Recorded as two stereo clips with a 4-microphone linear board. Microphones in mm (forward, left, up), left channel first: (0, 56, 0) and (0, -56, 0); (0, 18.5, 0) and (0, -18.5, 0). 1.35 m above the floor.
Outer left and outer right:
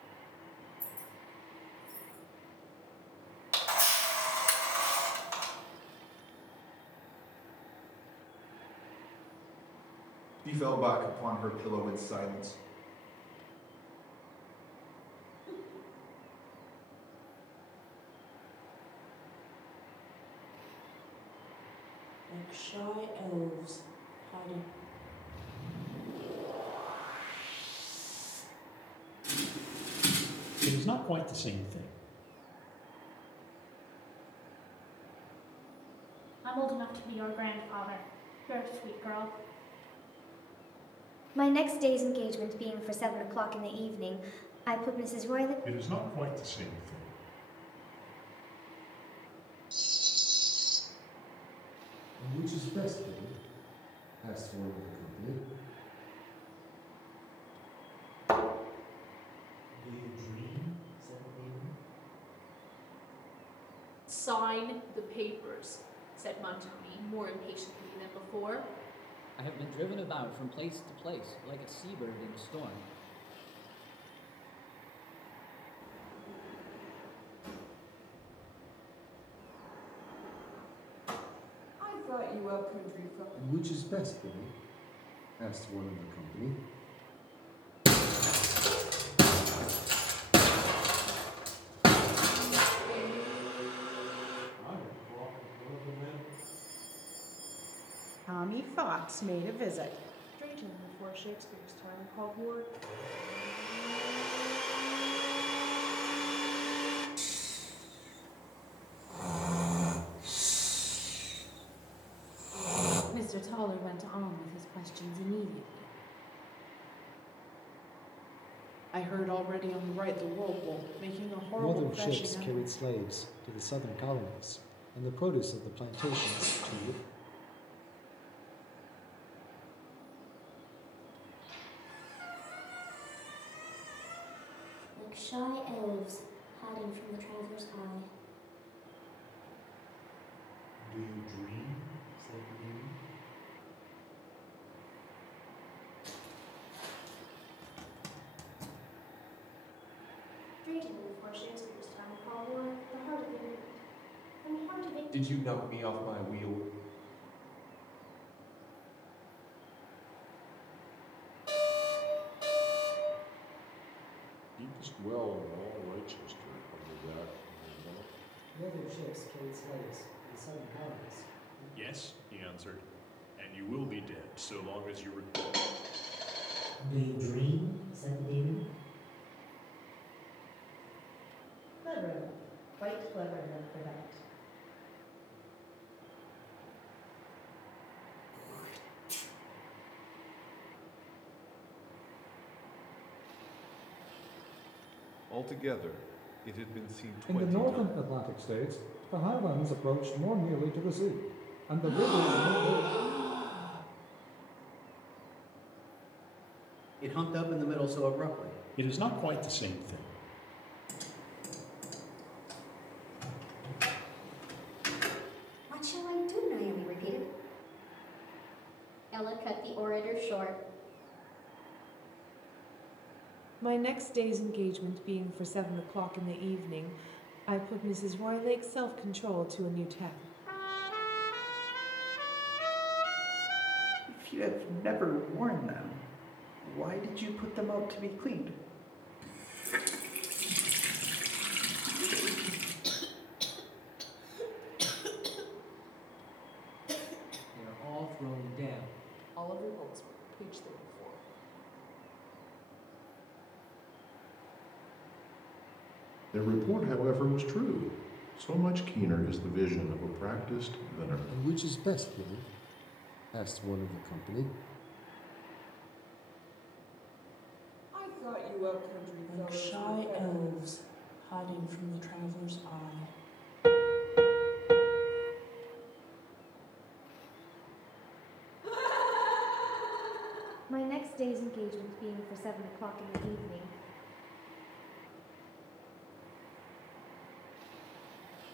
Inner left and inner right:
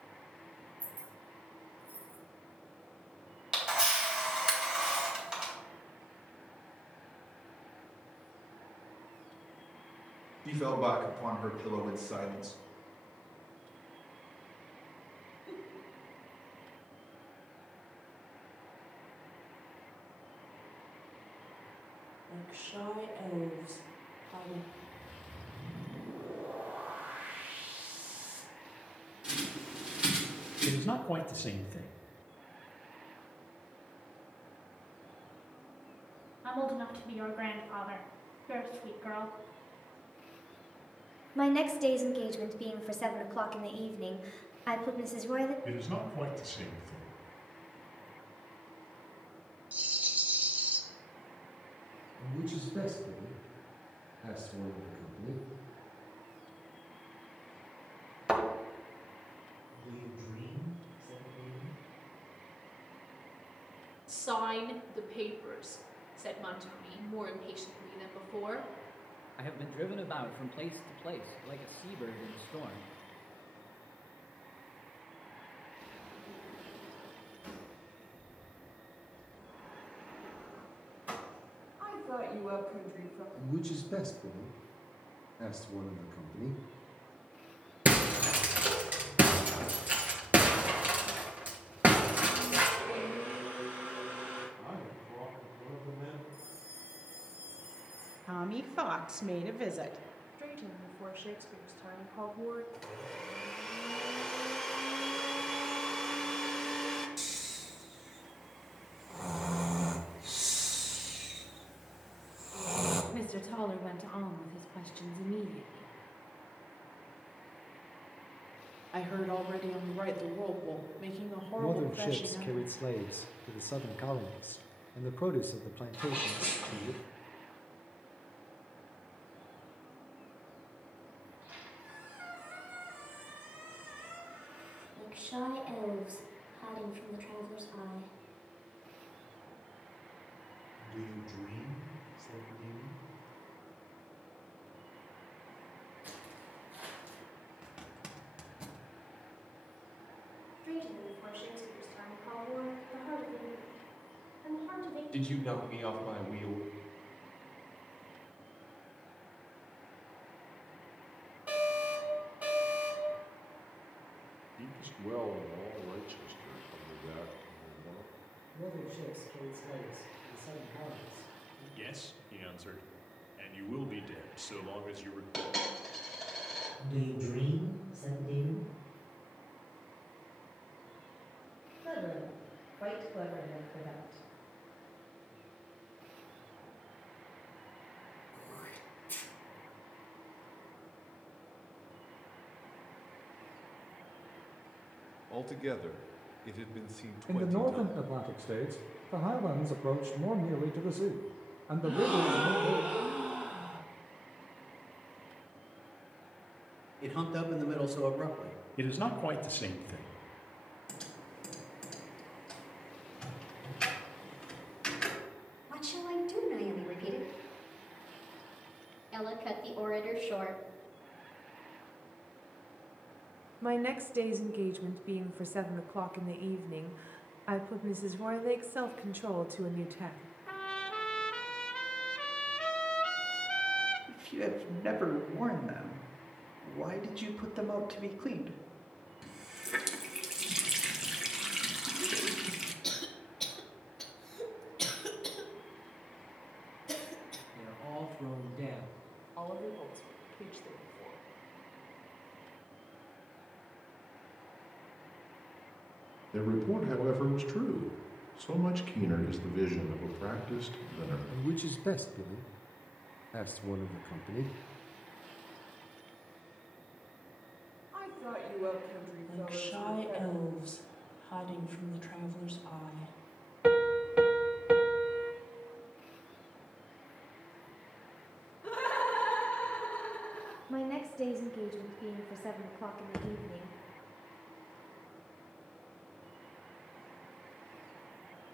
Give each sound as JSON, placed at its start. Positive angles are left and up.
{"t": 0.8, "sound": "keys jangling", "side_deg": -55, "distance_m": 2.5}
{"t": 3.5, "sound": "a camera shutter", "side_deg": -25, "distance_m": 3.5}
{"t": 10.4, "sound": "a man speaking", "side_deg": -20, "distance_m": 1.3}
{"t": 15.5, "sound": "a giggle", "side_deg": 15, "distance_m": 1.6}
{"t": 22.3, "sound": "a woman speaking", "side_deg": -80, "distance_m": 2.5}
{"t": 24.7, "sound": "a whoosh", "side_deg": -65, "distance_m": 3.0}
{"t": 29.2, "sound": "a bird", "side_deg": -30, "distance_m": 3.5}
{"t": 30.6, "sound": "a man speaking", "side_deg": 70, "distance_m": 0.7}
{"t": 36.4, "sound": "a woman speaking", "side_deg": -40, "distance_m": 2.5}
{"t": 41.4, "sound": "a woman speaking", "side_deg": 5, "distance_m": 1.2}
{"t": 45.6, "sound": "a man speaking", "side_deg": -5, "distance_m": 4.0}
{"t": 49.7, "sound": "a rattle", "side_deg": -45, "distance_m": 0.6}
{"t": 52.2, "sound": "a man speaking", "side_deg": -45, "distance_m": 2.5}
{"t": 58.3, "sound": "a thud", "side_deg": -25, "distance_m": 1.6}
{"t": 59.7, "sound": "a man speaking", "side_deg": -80, "distance_m": 2.0}
{"t": 64.1, "sound": "a woman speaking", "side_deg": -20, "distance_m": 2.0}
{"t": 69.4, "sound": "a man speaking", "side_deg": 50, "distance_m": 0.6}
{"t": 75.8, "sound": "a sliding door", "side_deg": -60, "distance_m": 4.0}
{"t": 81.8, "sound": "a woman speaking", "side_deg": -50, "distance_m": 3.0}
{"t": 83.3, "sound": "a man speaking", "side_deg": 15, "distance_m": 0.8}
{"t": 87.8, "sound": "breaking glass", "side_deg": -50, "distance_m": 2.0}
{"t": 92.8, "sound": "a blender", "side_deg": -70, "distance_m": 4.5}
{"t": 94.5, "sound": "a man speaking", "side_deg": -50, "distance_m": 3.5}
{"t": 96.3, "sound": "a bell", "side_deg": -75, "distance_m": 2.5}
{"t": 98.3, "sound": "a woman speaking", "side_deg": -25, "distance_m": 0.7}
{"t": 100.4, "sound": "a woman speaking", "side_deg": -70, "distance_m": 1.1}
{"t": 102.7, "sound": "a blender", "side_deg": 5, "distance_m": 1.1}
{"t": 107.2, "sound": "snoring", "side_deg": -5, "distance_m": 0.9}
{"t": 113.1, "sound": "a woman speaking", "side_deg": 35, "distance_m": 1.0}
{"t": 118.9, "sound": "a woman speaking", "side_deg": -5, "distance_m": 1.2}
{"t": 121.6, "sound": "a man speaking", "side_deg": 60, "distance_m": 0.5}
{"t": 125.9, "sound": "a sneeze", "side_deg": -40, "distance_m": 3.5}
{"t": 131.3, "sound": "a squeak", "side_deg": -65, "distance_m": 2.5}
{"t": 135.0, "sound": "a woman speaking", "side_deg": -40, "distance_m": 2.5}
{"t": 140.8, "sound": "a man speaking", "side_deg": -15, "distance_m": 3.0}
{"t": 146.0, "sound": "footsteps", "side_deg": -50, "distance_m": 2.0}
{"t": 147.6, "sound": "a zipper", "side_deg": -25, "distance_m": 1.0}
{"t": 150.6, "sound": "a woman speaking", "side_deg": -85, "distance_m": 3.0}
{"t": 155.1, "sound": "a man speaking", "side_deg": 30, "distance_m": 1.7}
{"t": 161.5, "sound": "an alarm", "side_deg": -50, "distance_m": 4.0}
{"t": 164.6, "sound": "a man speaking", "side_deg": -55, "distance_m": 0.9}
{"t": 168.5, "sound": "a man speaking", "side_deg": -85, "distance_m": 4.0}
{"t": 171.8, "sound": "a man speaking", "side_deg": 0, "distance_m": 0.9}
{"t": 175.3, "sound": "a dropped coin", "side_deg": -10, "distance_m": 3.5}
{"t": 176.8, "sound": "a man speaking", "side_deg": -25, "distance_m": 3.0}
{"t": 181.8, "sound": "a woman speaking", "side_deg": -5, "distance_m": 3.0}
{"t": 188.3, "sound": "throat clearing", "side_deg": 70, "distance_m": 1.0}
{"t": 195.3, "sound": "a man speaking", "side_deg": 5, "distance_m": 0.6}
{"t": 197.3, "sound": "a man speaking", "side_deg": -70, "distance_m": 0.6}
{"t": 201.8, "sound": "a gasp", "side_deg": -40, "distance_m": 1.8}
{"t": 207.0, "sound": "a man speaking", "side_deg": -10, "distance_m": 1.2}
{"t": 208.8, "sound": "a man speaking", "side_deg": 55, "distance_m": 0.8}
{"t": 210.9, "sound": "typing on a keyboard", "side_deg": 20, "distance_m": 1.8}
{"t": 215.7, "sound": "a woman speaking", "side_deg": -30, "distance_m": 2.5}
{"t": 219.1, "sound": "a woman speaking", "side_deg": -25, "distance_m": 1.5}
{"t": 223.6, "sound": "a woman speaking", "side_deg": -65, "distance_m": 0.6}
{"t": 230.5, "sound": "a trumpet", "side_deg": 25, "distance_m": 0.6}
{"t": 234.1, "sound": "a man speaking", "side_deg": -20, "distance_m": 1.1}
{"t": 239.2, "sound": "a running tap", "side_deg": -15, "distance_m": 0.8}
{"t": 242.8, "sound": "a cough", "side_deg": 10, "distance_m": 1.9}
{"t": 247.5, "sound": "a man speaking", "side_deg": -35, "distance_m": 1.3}
{"t": 249.4, "sound": "a woman speaking", "side_deg": 40, "distance_m": 1.1}
{"t": 256.3, "sound": "a man speaking", "side_deg": 5, "distance_m": 1.4}
{"t": 261.3, "sound": "a man speaking", "side_deg": 50, "distance_m": 0.5}
{"t": 267.9, "sound": "a woman speaking", "side_deg": -55, "distance_m": 1.4}
{"t": 269.3, "sound": "a woman speaking", "side_deg": 35, "distance_m": 1.2}
{"t": 273.6, "sound": "a piano", "side_deg": -30, "distance_m": 0.9}
{"t": 278.6, "sound": "laughter", "side_deg": 45, "distance_m": 1.5}
{"t": 280.7, "sound": "a woman speaking", "side_deg": 5, "distance_m": 0.7}
{"t": 283.1, "sound": "a thud", "side_deg": 25, "distance_m": 0.7}